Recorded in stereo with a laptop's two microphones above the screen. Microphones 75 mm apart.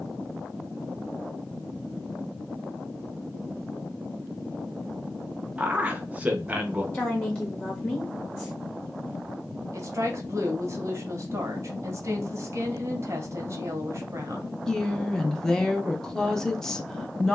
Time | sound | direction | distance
5.6 | a man speaking | 20° right (ahead or behind) | 0.6 m
6.9 | a woman speaking | 25° left (ahead or behind) | 1.7 m
9.7 | a woman speaking | 40° right (ahead or behind) | 1.1 m
14.7 | a woman speaking | 10° left (ahead or behind) | 0.5 m